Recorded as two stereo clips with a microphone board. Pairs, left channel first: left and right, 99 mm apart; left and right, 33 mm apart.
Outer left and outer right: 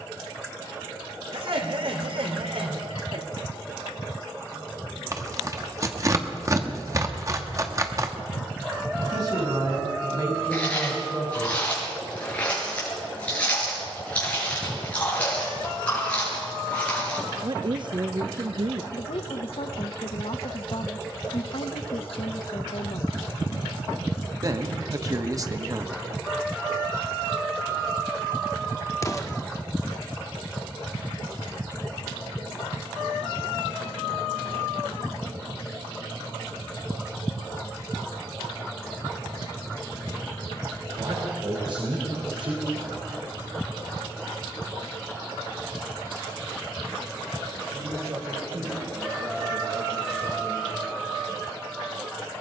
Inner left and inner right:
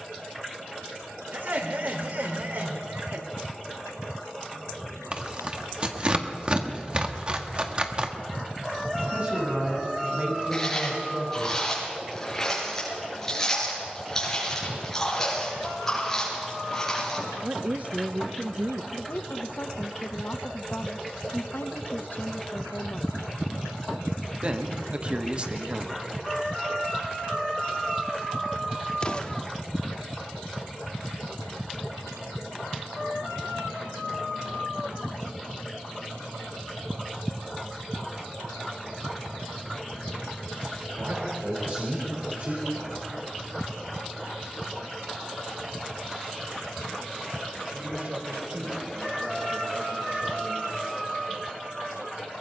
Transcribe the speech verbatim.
What is there we can do? I wait on the purpose for the loss of his daughter and find out his changes for her life. Then, a curious day dawned.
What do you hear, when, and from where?
1.3 s laughter: 65° right (ahead or behind), 3 m
5.1 s tearing paper: 35° right (ahead or behind), 1.5 m
9.0 s a man speaking: 45° right (ahead or behind), 9 m
10.5 s chewing: 15° left (ahead or behind), 9 m
17.4 s a woman speaking: 50° right (ahead or behind), 0.7 m
18.9 s a woman speaking: 70° left (ahead or behind), 1.1 m
24.4 s a man speaking: 35° right (ahead or behind), 1.4 m
29.0 s an explosion: 35° left (ahead or behind), 1.1 m
41.0 s a man speaking: 55° right (ahead or behind), 4.5 m
47.7 s a man speaking: 85° right, 4.5 m